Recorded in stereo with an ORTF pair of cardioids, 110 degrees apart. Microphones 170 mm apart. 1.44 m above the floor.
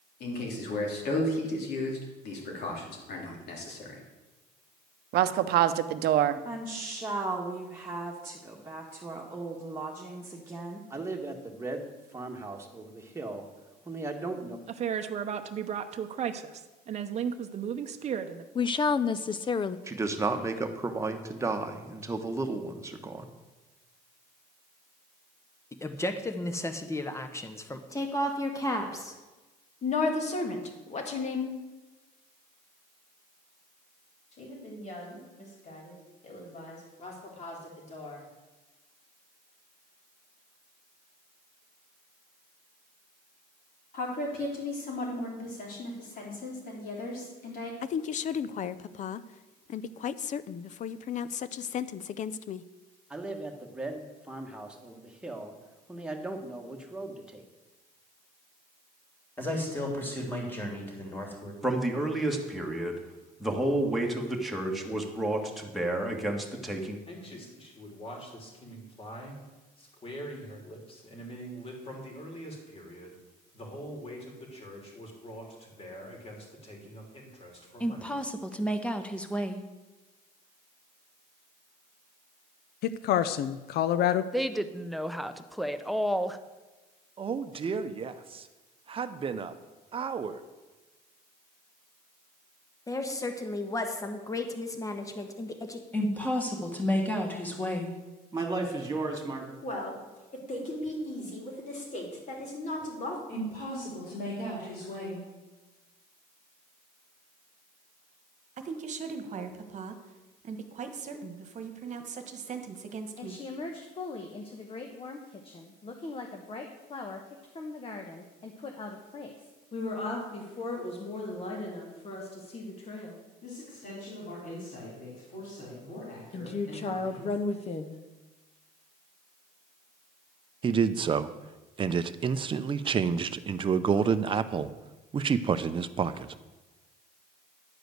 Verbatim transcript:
In cases where stove heat is used, these precautions are not necessary. Roscoe paused at the door. And shall we have to go back to our old lodgings again? I live at the red farmhouse over the hill, only I don't know. Affairs were about to be brought to a crisis, and as Link was the moving spirit in it, we shall necessarily... She does not make up her mind to die until the little ones are gone. The objective necessity of actions from... Take off your caps. Nor the servant. What's your name? She had been young, misguided, ill-advised. Roscoe paused at the door. Hawker appeared to be somewhat more in possession of his senses than the others, and I... I think you should inquire, Papa, and be quite certain before you pronounce such a sentence against me. I live at the red farmhouse over the hill, only I don't know which road to take. As I still pursued my journey to the northward... From the earliest period, the whole weight of the church was brought to bear against the taking... Anxiously she would watch the skimming fly, squaring her lips and emitting lit... From the earliest period, the whole weight of the church was brought to bear against the taking of interest from... Impossible money. To make out his way. Kit Carson, Colorado... They didn't know how to play at all. Oh dear, yes. Had been an hour. There certainly was some great mismanagement in the education. Impossible to make out his way. My life is yours, Margaret. Well, if they can be easy with an estate that is not lawful. Impossible to make out his way. I think you should inquire, Papa, and be quite certain before you pronounce such a sentence against and me. And she emerged fully into the great warm kitchen, looking like a bright flower picked from the garden and put out of place. We were off before it was more than light enough for us to see the trail. This extension of our insight makes foresight more accurate. And you, child, run within. He did so, and it instantly changed into a golden apple, which he put in his pocket.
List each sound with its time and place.
0.2 s a man speaking: 70° left, 3 m
5.1 s a woman speaking: 70° right, 0.7 m
6.5 s a woman speaking: 15° right, 1.5 m
10.9 s a man speaking: 15° right, 1.6 m
14.7 s a woman speaking: 40° right, 0.7 m
18.6 s a woman speaking: 30° left, 0.6 m
19.9 s a man speaking: 15° right, 1.2 m
25.7 s a man speaking: 15° left, 1.0 m
27.9 s a woman speaking: 20° left, 2.0 m
29.8 s a woman speaking: 40° left, 1.9 m
34.3 s a woman speaking: 45° left, 4 m
37.0 s a woman speaking: 40° left, 3.5 m
43.9 s a woman speaking: 55° left, 4 m
47.8 s a woman speaking: 45° left, 0.6 m
53.1 s a man speaking: 5° right, 1.6 m
59.4 s a man speaking: 10° left, 3 m
61.6 s a man speaking: straight ahead, 1.7 m
67.1 s a man speaking: 35° left, 3 m
71.8 s a man speaking: 35° left, 3.5 m
77.8 s a woman speaking: 5° left, 1.1 m
82.8 s a woman speaking: 70° left, 0.5 m
84.3 s a woman speaking: straight ahead, 0.7 m
87.2 s a man speaking: 35° right, 0.8 m
92.9 s a woman speaking: 20° left, 1.2 m
95.9 s a woman speaking: 10° left, 2.5 m
98.3 s a man speaking: 20° right, 2.5 m
99.6 s a woman speaking: 45° left, 3.5 m
103.3 s a woman speaking: 65° left, 5 m
108.6 s a woman speaking: 45° right, 1.4 m
113.2 s a woman speaking: 30° left, 1.1 m
119.7 s a woman speaking: 35° left, 2 m
123.4 s a man speaking: 55° left, 4.5 m
126.3 s a woman speaking: 35° left, 0.8 m
130.6 s a man speaking: 30° right, 0.6 m